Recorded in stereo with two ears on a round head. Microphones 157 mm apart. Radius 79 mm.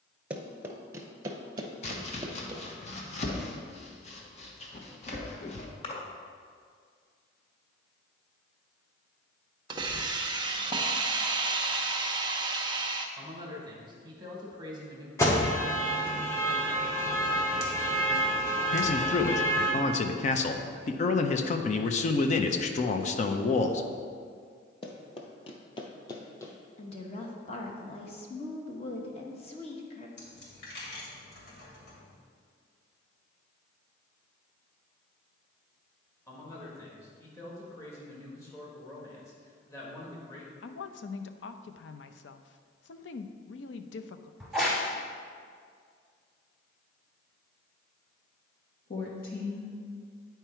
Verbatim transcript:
Among other things, he failed to praise individual. Passing through it, and on to the castle, the Earl and his company were soon within its strong stone walls. Under rough bark lie smooth wood and sweet curtains. Among other things, he failed to praise in the new historical romance that one of the great... I want something to occupy myself, something really difficult. Fourteen.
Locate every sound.
0.3 s running footsteps: 10° right (ahead or behind), 1.0 m; by 2.8 s 25° right (ahead or behind), 1.6 m
1.8 s chopping: 40° left (ahead or behind), 1.1 m
5.8 s a splash: 35° left (ahead or behind), 1.7 m
9.7 s a hiss: 25° right (ahead or behind), 0.7 m
13.2 s a man speaking: 25° right (ahead or behind), 1.4 m
15.2 s an alarm: 15° left (ahead or behind), 1.3 m
18.7 s a man speaking: 40° left (ahead or behind), 0.5 m
24.8 s running footsteps: 30° left (ahead or behind), 1.4 m; by 26.5 s 15° left (ahead or behind), 1.6 m
26.8 s a woman speaking: 35° left (ahead or behind), 0.9 m
30.2 s a dropped coin: 65° left (ahead or behind), 2.5 m
36.3 s a man speaking: 15° left (ahead or behind), 1.6 m
40.6 s a woman speaking: 70° left (ahead or behind), 0.5 m
44.4 s a crack: centre (ahead or behind), 2 m
48.9 s a woman speaking: 55° left (ahead or behind), 1.2 m